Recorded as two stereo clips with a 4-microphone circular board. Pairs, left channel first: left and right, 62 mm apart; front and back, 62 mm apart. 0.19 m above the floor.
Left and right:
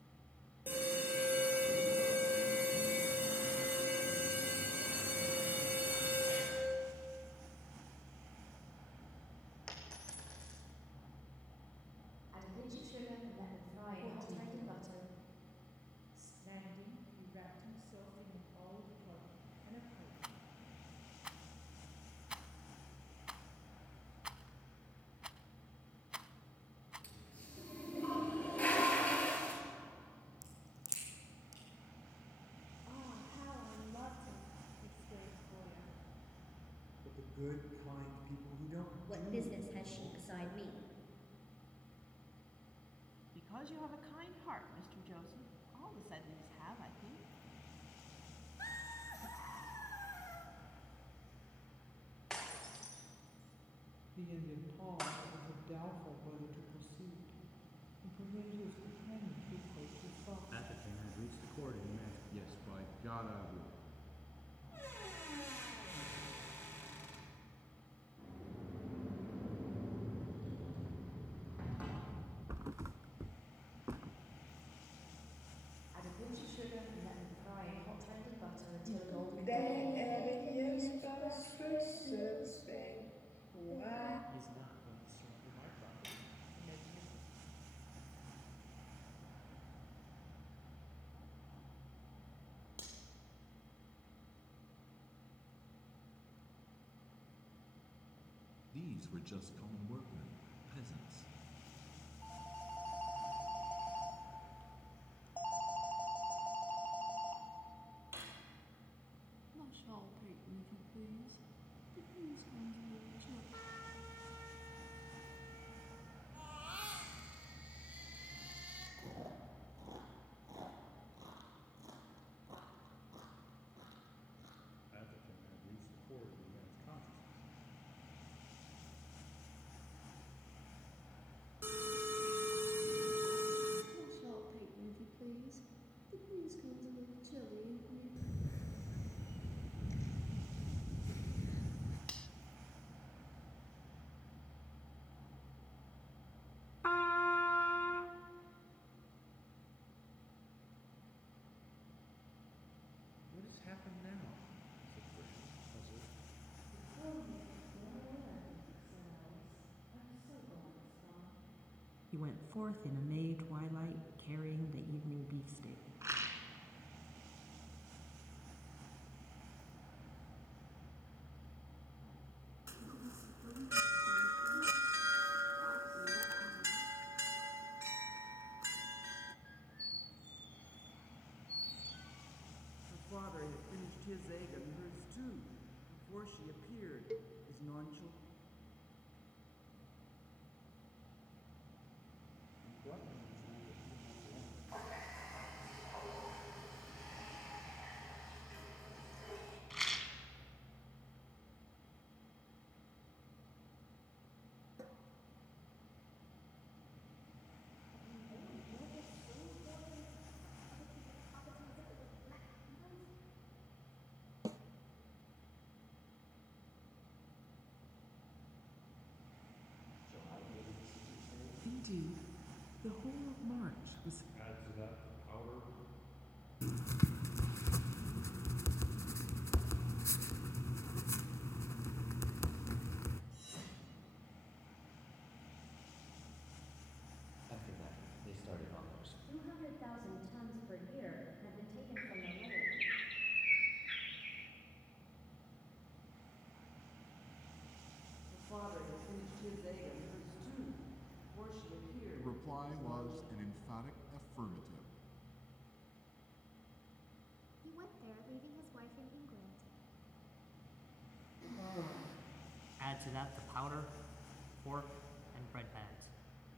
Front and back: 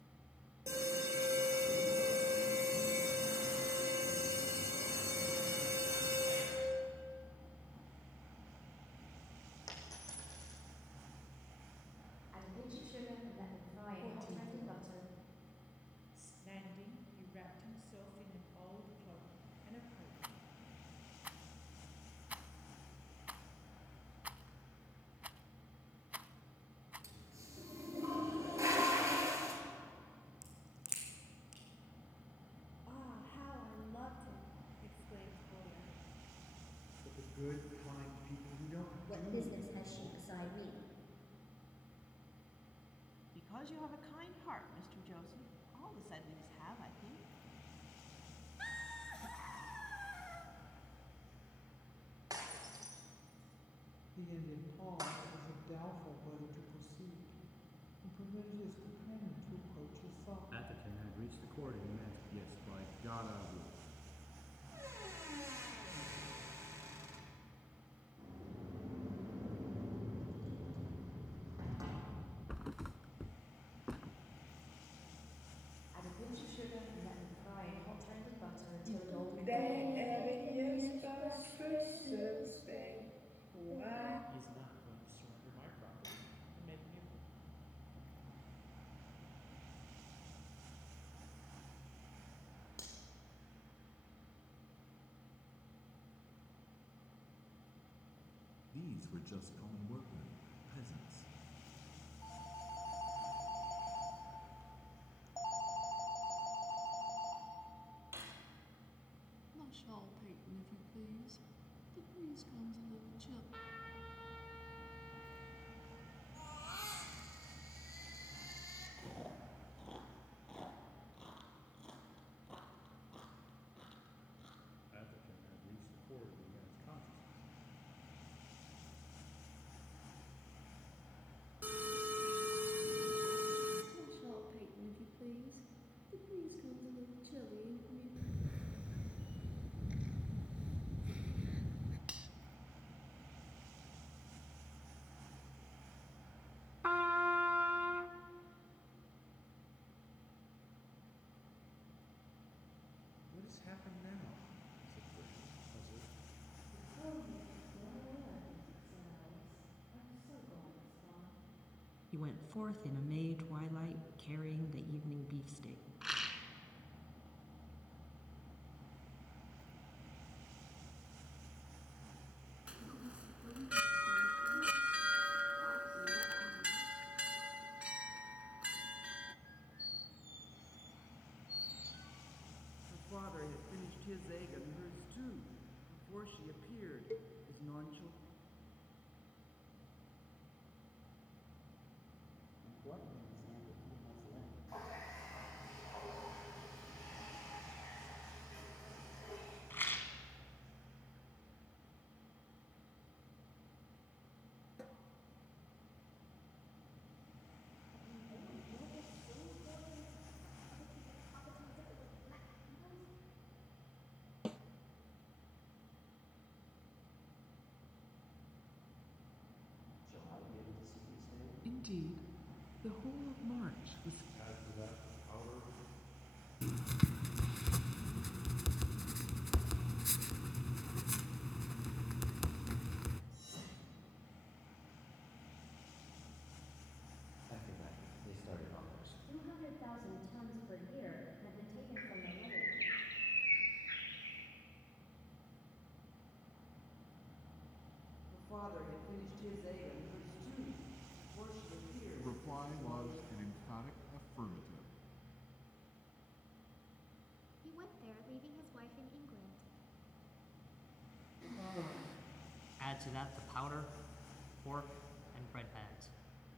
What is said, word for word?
Add bleached sugar and let them fry in hot melted butter. Landing, he wrapped himself in an old cloak and a coat. Oh, how I loved him, exclaimed Gloria. But the good, kind people who don't. What business has she beside me? Because you have a kind heart, Mister Joseph. All the Sedleys have, I think. The Indian paused as if doubtful whether to proceed, and permitted his companion to approach his side. Atherton had reached the court and meant, yes, by God I will. These were just common workmen, peasants. My shawl, Peyton, if you please. The news comes a little chilly. Atherton had reached the core of the man's consciousness. What has happened now? Said Graham, puzzled. Oh, he went forth in a May twilight, carrying the evening beefsteak. Father had finished his egg and hers too, before she appeared, his nonchalant. What? Indeed, the whole of March was add to that powder. After that, they started onwards. Two hundred thousand tons per year had been taken from the land. The father had finished his egg and hers too. The reply was an emphatic affirmative. He went there, leaving his wife in England. Add to that the powder, pork, and bread bags.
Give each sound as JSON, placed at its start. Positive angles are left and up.
{"t": 0.7, "sound": "an alarm", "azimuth_deg": -150, "distance_m": 6.5}
{"t": 9.7, "sound": "a dropped coin", "azimuth_deg": 10, "distance_m": 4.5}
{"t": 12.3, "sound": "a woman speaking", "azimuth_deg": -110, "distance_m": 8.0}
{"t": 14.0, "sound": "a woman speaking", "azimuth_deg": -90, "distance_m": 5.0}
{"t": 16.4, "sound": "a woman speaking", "azimuth_deg": -90, "distance_m": 4.0}
{"t": 20.2, "sound": "a rattle", "azimuth_deg": -150, "distance_m": 0.5}
{"t": 27.0, "sound": "a toilet flushing", "azimuth_deg": 155, "distance_m": 4.5}
{"t": 30.4, "sound": "a crack", "azimuth_deg": -100, "distance_m": 5.5}
{"t": 32.9, "sound": "a woman speaking", "azimuth_deg": -55, "distance_m": 4.0}
{"t": 37.0, "sound": "a man speaking", "azimuth_deg": -70, "distance_m": 4.5}
{"t": 39.1, "sound": "a woman speaking", "azimuth_deg": 5, "distance_m": 4.5}
{"t": 43.4, "sound": "a woman speaking", "azimuth_deg": -55, "distance_m": 1.4}
{"t": 48.6, "sound": "laughter", "azimuth_deg": 80, "distance_m": 2.5}
{"t": 52.3, "sound": "breaking glass", "azimuth_deg": 175, "distance_m": 7.0}
{"t": 54.2, "sound": "a woman speaking", "azimuth_deg": -35, "distance_m": 5.0}
{"t": 60.5, "sound": "a man speaking", "azimuth_deg": 130, "distance_m": 2.0}
{"t": 62.3, "sound": "a man speaking", "azimuth_deg": -155, "distance_m": 1.7}
{"t": 64.7, "sound": "a squeak", "azimuth_deg": 145, "distance_m": 4.0}
{"t": 68.2, "sound": "a sliding door", "azimuth_deg": -160, "distance_m": 6.0}
{"t": 72.5, "sound": "a thud", "azimuth_deg": -90, "distance_m": 0.5}
{"t": 75.9, "sound": "a woman speaking", "azimuth_deg": -50, "distance_m": 7.5}
{"t": 78.9, "sound": "singing", "azimuth_deg": 125, "distance_m": 1.9}
{"t": 84.3, "sound": "a man speaking", "azimuth_deg": -130, "distance_m": 4.0}
{"t": 86.0, "sound": "cutlery clinking", "azimuth_deg": -5, "distance_m": 2.0}
{"t": 92.8, "sound": "cutlery clinking", "azimuth_deg": -40, "distance_m": 3.5}
{"t": 98.7, "sound": "a man speaking", "azimuth_deg": -15, "distance_m": 2.5}
{"t": 102.2, "sound": "a phone ringing", "azimuth_deg": 25, "distance_m": 2.5}
{"t": 108.1, "sound": "cutlery clinking", "azimuth_deg": -135, "distance_m": 3.0}
{"t": 109.5, "sound": "a woman speaking", "azimuth_deg": -75, "distance_m": 1.4}
{"t": 113.5, "sound": "a trumpet", "azimuth_deg": 80, "distance_m": 3.0}
{"t": 116.3, "sound": "a baby crying", "azimuth_deg": -25, "distance_m": 3.5}
{"t": 119.0, "sound": "chewing", "azimuth_deg": -80, "distance_m": 3.0}
{"t": 124.9, "sound": "a man speaking", "azimuth_deg": 50, "distance_m": 3.0}
{"t": 131.6, "sound": "an alarm", "azimuth_deg": -130, "distance_m": 2.0}
{"t": 133.9, "sound": "a woman speaking", "azimuth_deg": -120, "distance_m": 3.5}
{"t": 138.2, "sound": "a camera shutter", "azimuth_deg": 110, "distance_m": 1.0}
{"t": 142.1, "sound": "cutlery clinking", "azimuth_deg": 135, "distance_m": 0.7}
{"t": 146.8, "sound": "a trumpet", "azimuth_deg": 130, "distance_m": 1.0}
{"t": 153.3, "sound": "a man speaking", "azimuth_deg": 30, "distance_m": 3.0}
{"t": 156.7, "sound": "a woman speaking", "azimuth_deg": -70, "distance_m": 7.0}
{"t": 162.1, "sound": "a woman speaking", "azimuth_deg": -95, "distance_m": 1.3}
{"t": 166.0, "sound": "a rattle", "azimuth_deg": -100, "distance_m": 1.8}
{"t": 172.7, "sound": "a chime", "azimuth_deg": -115, "distance_m": 0.5}
{"t": 179.4, "sound": "a squeak", "azimuth_deg": 25, "distance_m": 1.0}
{"t": 182.9, "sound": "a woman speaking", "azimuth_deg": 55, "distance_m": 2.5}
{"t": 187.1, "sound": "a cowbell", "azimuth_deg": -30, "distance_m": 0.6}
{"t": 192.6, "sound": "a man speaking", "azimuth_deg": 45, "distance_m": 7.5}
{"t": 194.7, "sound": "a running tap", "azimuth_deg": 5, "distance_m": 7.5}
{"t": 199.7, "sound": "a rattle", "azimuth_deg": 5, "distance_m": 2.0}
{"t": 204.8, "sound": "a cupboard door", "azimuth_deg": -95, "distance_m": 1.5}
{"t": 207.9, "sound": "a woman speaking", "azimuth_deg": 25, "distance_m": 8.0}
{"t": 214.4, "sound": "a snare drum", "azimuth_deg": -105, "distance_m": 0.8}
{"t": 220.1, "sound": "a man speaking", "azimuth_deg": 10, "distance_m": 8.5}
{"t": 221.7, "sound": "a woman speaking", "azimuth_deg": -120, "distance_m": 1.8}
{"t": 224.3, "sound": "a man speaking", "azimuth_deg": 25, "distance_m": 4.0}
{"t": 226.6, "sound": "writing", "azimuth_deg": 95, "distance_m": 0.7}
{"t": 233.3, "sound": "a thud", "azimuth_deg": -170, "distance_m": 6.0}
{"t": 237.5, "sound": "a man speaking", "azimuth_deg": -10, "distance_m": 6.0}
{"t": 239.2, "sound": "a woman speaking", "azimuth_deg": 5, "distance_m": 8.5}
{"t": 242.0, "sound": "a bird", "azimuth_deg": 5, "distance_m": 2.0}
{"t": 248.3, "sound": "a woman speaking", "azimuth_deg": -10, "distance_m": 6.5}
{"t": 252.2, "sound": "a man speaking", "azimuth_deg": 10, "distance_m": 1.1}
{"t": 257.6, "sound": "a woman speaking", "azimuth_deg": -110, "distance_m": 1.6}
{"t": 261.4, "sound": "a cough", "azimuth_deg": 80, "distance_m": 3.5}
{"t": 262.8, "sound": "a man speaking", "azimuth_deg": -65, "distance_m": 1.3}